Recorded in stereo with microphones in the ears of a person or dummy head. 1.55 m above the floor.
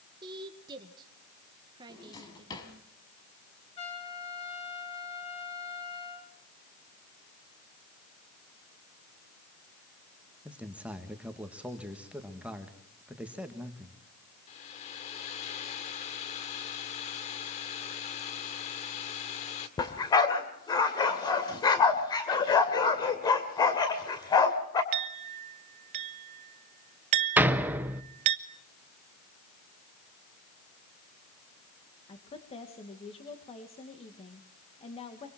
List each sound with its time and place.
0.2 s a woman speaking: 25° right (ahead or behind), 1.8 m
1.9 s a drawer: 20° left (ahead or behind), 4 m
3.8 s a trumpet: 30° left (ahead or behind), 6.5 m
10.4 s a man speaking: 5° right (ahead or behind), 1.8 m
14.5 s a hair dryer: 40° left (ahead or behind), 1.8 m
19.8 s a dog barking: 20° left (ahead or behind), 2.5 m
24.9 s a clink: 30° right (ahead or behind), 0.5 m
27.4 s a door slam: 5° right (ahead or behind), 0.6 m
32.1 s a woman speaking: 30° left (ahead or behind), 2 m